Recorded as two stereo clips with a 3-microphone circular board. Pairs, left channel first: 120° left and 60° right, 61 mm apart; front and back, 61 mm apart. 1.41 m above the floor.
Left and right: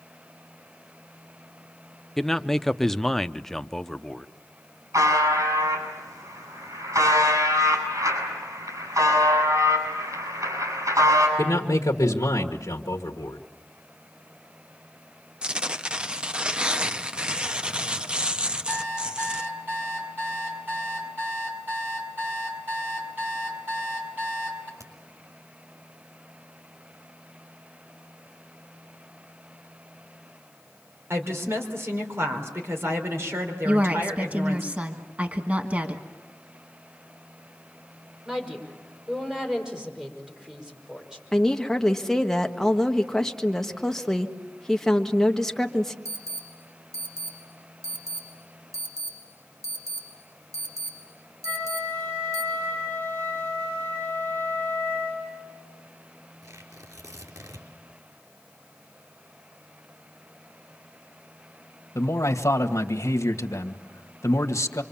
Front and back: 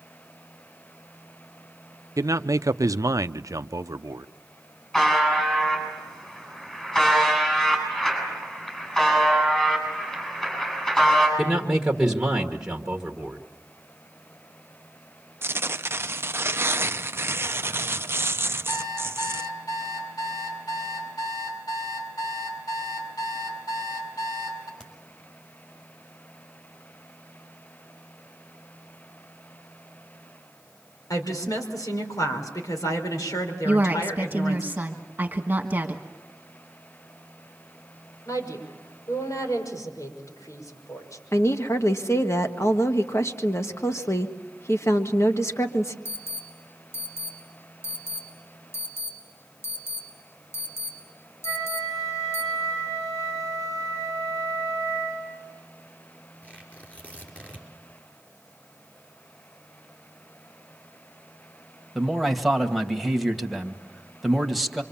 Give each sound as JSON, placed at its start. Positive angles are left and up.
{"t": 2.2, "sound": "a man speaking", "azimuth_deg": -155, "distance_m": 0.6}
{"t": 4.9, "sound": "a buzzer", "azimuth_deg": -80, "distance_m": 8.0}
{"t": 11.4, "sound": "a man speaking", "azimuth_deg": 100, "distance_m": 1.4}
{"t": 15.4, "sound": "tearing paper", "azimuth_deg": -130, "distance_m": 0.5}
{"t": 18.7, "sound": "an alarm clock", "azimuth_deg": 0, "distance_m": 7.0}
{"t": 24.8, "sound": "a crack", "azimuth_deg": -75, "distance_m": 6.5}
{"t": 31.1, "sound": "a woman speaking", "azimuth_deg": -15, "distance_m": 4.0}
{"t": 33.6, "sound": "a woman speaking", "azimuth_deg": -120, "distance_m": 1.4}
{"t": 38.2, "sound": "a woman speaking", "azimuth_deg": 20, "distance_m": 5.5}
{"t": 41.3, "sound": "a woman speaking", "azimuth_deg": 40, "distance_m": 1.5}
{"t": 46.0, "sound": "an alarm", "azimuth_deg": -45, "distance_m": 7.5}
{"t": 51.4, "sound": "a flute", "azimuth_deg": 0, "distance_m": 10.0}
{"t": 56.4, "sound": "tearing paper", "azimuth_deg": -70, "distance_m": 5.0}
{"t": 62.0, "sound": "a man speaking", "azimuth_deg": 90, "distance_m": 1.6}